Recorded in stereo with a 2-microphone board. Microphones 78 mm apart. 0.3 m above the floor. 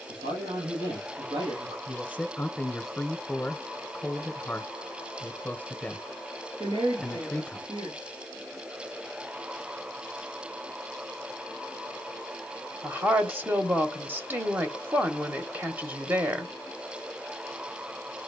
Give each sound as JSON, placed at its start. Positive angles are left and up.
{"t": 0.1, "sound": "a man speaking", "side_deg": -80, "distance_m": 8.0}
{"t": 1.9, "sound": "a man speaking", "side_deg": 20, "distance_m": 1.1}
{"t": 6.6, "sound": "a woman speaking", "side_deg": -70, "distance_m": 6.5}
{"t": 12.8, "sound": "a woman speaking", "side_deg": -25, "distance_m": 1.2}